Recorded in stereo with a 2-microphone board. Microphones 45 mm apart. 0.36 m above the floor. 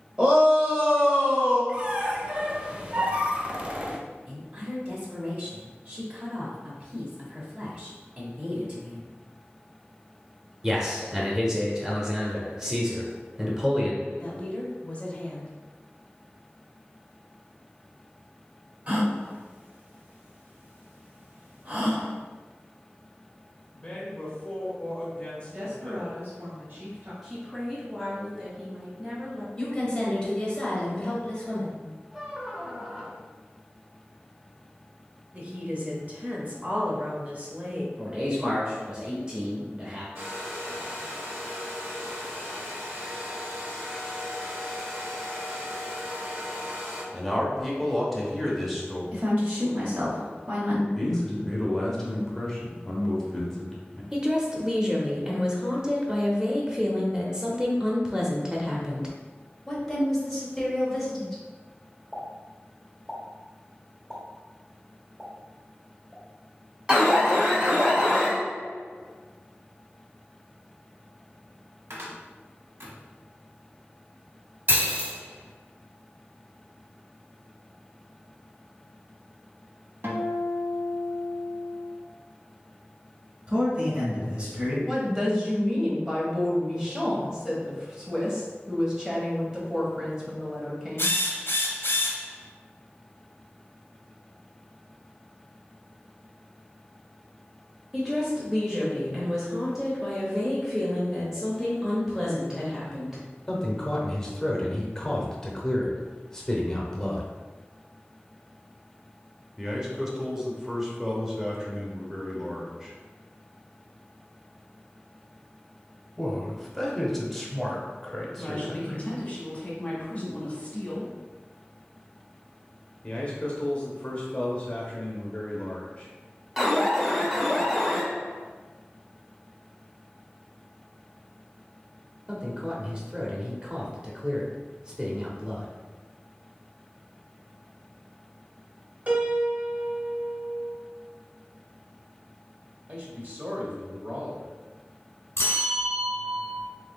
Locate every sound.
0.2 s a shout: 20° right (ahead or behind), 1.0 m; by 1.6 s 60° right (ahead or behind), 1.5 m
1.7 s a squeak: 25° right (ahead or behind), 0.5 m
4.3 s a woman speaking: 35° right (ahead or behind), 0.9 m
10.6 s a man speaking: 15° right (ahead or behind), 1.0 m
14.2 s a woman speaking: 30° left (ahead or behind), 0.9 m
18.9 s a gasp: 35° right (ahead or behind), 1.6 m
23.7 s a man speaking: 25° left (ahead or behind), 1.1 m
25.4 s a woman speaking: 50° right (ahead or behind), 1.9 m
27.2 s a woman speaking: centre (ahead or behind), 1.8 m
29.6 s a woman speaking: 15° left (ahead or behind), 1.2 m
32.1 s a squeak: 10° right (ahead or behind), 0.8 m
35.3 s a woman speaking: 35° right (ahead or behind), 1.0 m
38.0 s a man speaking: 20° right (ahead or behind), 0.9 m
40.1 s a hair dryer: 80° right, 1.7 m
47.1 s a man speaking: centre (ahead or behind), 0.9 m
49.1 s a woman speaking: 45° right (ahead or behind), 1.1 m
51.0 s a man speaking: 10° left (ahead or behind), 1.1 m
54.1 s a woman speaking: 15° right (ahead or behind), 0.8 m
59.7 s a woman speaking: centre (ahead or behind), 1.4 m
62.1 s a pop: 10° right (ahead or behind), 1.1 m
66.9 s an alarm: 20° right (ahead or behind), 1.6 m
71.9 s a cupboard door: 75° right (ahead or behind), 1.0 m
74.7 s breaking glass: 55° right (ahead or behind), 1.6 m
80.0 s a guitar: 60° right (ahead or behind), 0.9 m
83.5 s a man speaking: 30° right (ahead or behind), 1.8 m
84.8 s a woman speaking: 15° right (ahead or behind), 1.4 m
91.0 s a drill: 70° left (ahead or behind), 0.7 m
97.9 s a woman speaking: 5° right (ahead or behind), 1.0 m
103.5 s a man speaking: 15° left (ahead or behind), 0.8 m
109.6 s a man speaking: 10° right (ahead or behind), 0.8 m
116.2 s a man speaking: 5° left (ahead or behind), 0.9 m
118.4 s a woman speaking: 30° left (ahead or behind), 1.5 m
123.0 s a man speaking: 30° left (ahead or behind), 0.9 m
126.6 s an alarm: 5° right (ahead or behind), 0.8 m
132.3 s a man speaking: 20° right (ahead or behind), 0.8 m
139.1 s a piano: 40° right (ahead or behind), 1.0 m
142.9 s a man speaking: 40° right (ahead or behind), 1.0 m
145.4 s a bell: 75° left (ahead or behind), 1.5 m